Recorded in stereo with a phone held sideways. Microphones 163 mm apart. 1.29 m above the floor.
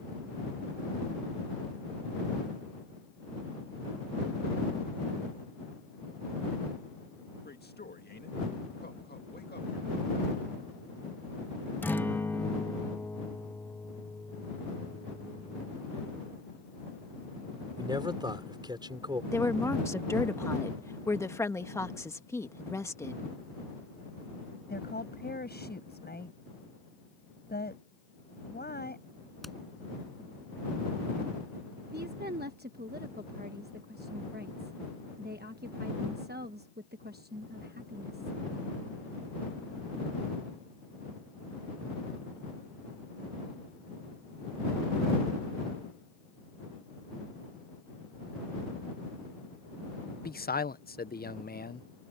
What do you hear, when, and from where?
7.4 s a man speaking: 85° left
11.8 s a guitar: 10° left (ahead or behind)
17.8 s a man speaking: 25° right (ahead or behind)
19.3 s a woman speaking: 15° left (ahead or behind)
24.7 s a woman speaking: 85° left
29.4 s hammering: centre (ahead or behind)
31.9 s a woman speaking: 80° right
50.2 s a man speaking: 70° left (ahead or behind)